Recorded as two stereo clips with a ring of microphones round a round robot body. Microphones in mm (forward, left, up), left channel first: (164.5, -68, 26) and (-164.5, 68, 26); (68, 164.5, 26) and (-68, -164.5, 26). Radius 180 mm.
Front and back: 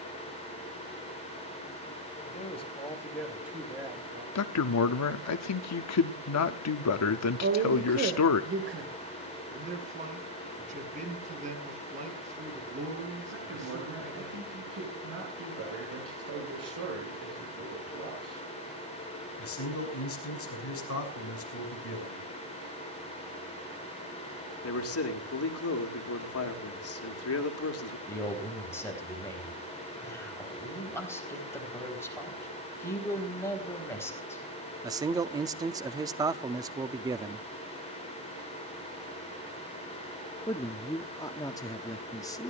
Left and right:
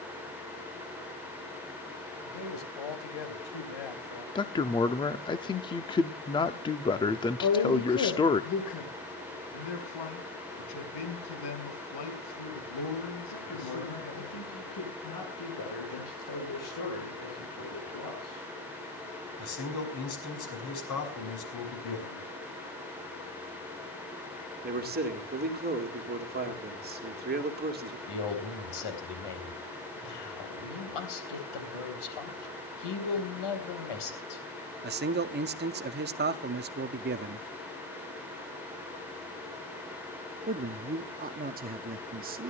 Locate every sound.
2.2 s a man speaking: 45° left, 3.5 m; by 4.2 s 85° left, 4 m
4.3 s a man speaking: 5° right, 0.8 m
7.4 s a woman speaking: 100° left, 2.5 m
9.5 s a man speaking: 85° left, 5 m
13.3 s a man speaking: 105° left, 6.5 m
19.4 s a man speaking: 30° left, 5.5 m
24.6 s a man speaking: 55° right, 1.9 m
28.1 s a man speaking: 60° left, 4 m
34.8 s a man speaking: 135° right, 0.7 m
40.5 s a man speaking: 90° right, 0.6 m